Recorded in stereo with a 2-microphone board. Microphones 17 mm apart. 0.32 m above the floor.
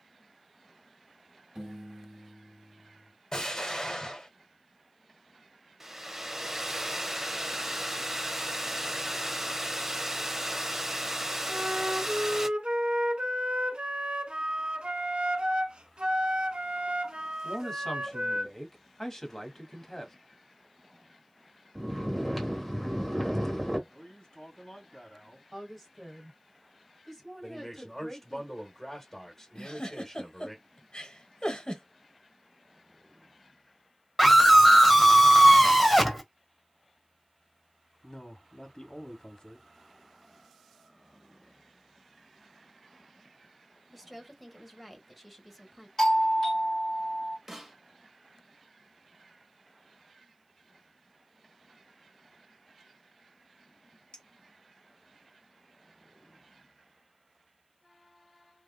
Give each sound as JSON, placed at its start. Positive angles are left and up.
{"t": 1.6, "sound": "a piano", "side_deg": -40, "distance_m": 1.1}
{"t": 3.3, "sound": "an explosion", "side_deg": 35, "distance_m": 1.5}
{"t": 5.8, "sound": "a hair dryer", "side_deg": -25, "distance_m": 0.5}
{"t": 11.5, "sound": "a flute", "side_deg": -80, "distance_m": 0.7}
{"t": 17.4, "sound": "a man speaking", "side_deg": 20, "distance_m": 1.5}
{"t": 21.8, "sound": "snoring", "side_deg": 5, "distance_m": 1.5}
{"t": 23.9, "sound": "a man speaking", "side_deg": 50, "distance_m": 2.0}
{"t": 25.5, "sound": "a woman speaking", "side_deg": 5, "distance_m": 1.6}
{"t": 27.4, "sound": "a man speaking", "side_deg": 15, "distance_m": 1.3}
{"t": 29.6, "sound": "a giggle", "side_deg": 60, "distance_m": 1.1}
{"t": 34.2, "sound": "a scream", "side_deg": -5, "distance_m": 1.5}
{"t": 38.0, "sound": "a man speaking", "side_deg": 50, "distance_m": 2.0}
{"t": 43.9, "sound": "a woman speaking", "side_deg": -5, "distance_m": 1.1}
{"t": 46.0, "sound": "a doorbell", "side_deg": 20, "distance_m": 2.5}
{"t": 47.5, "sound": "a snare drum", "side_deg": -25, "distance_m": 1.6}
{"t": 54.1, "sound": "a clink", "side_deg": 60, "distance_m": 1.1}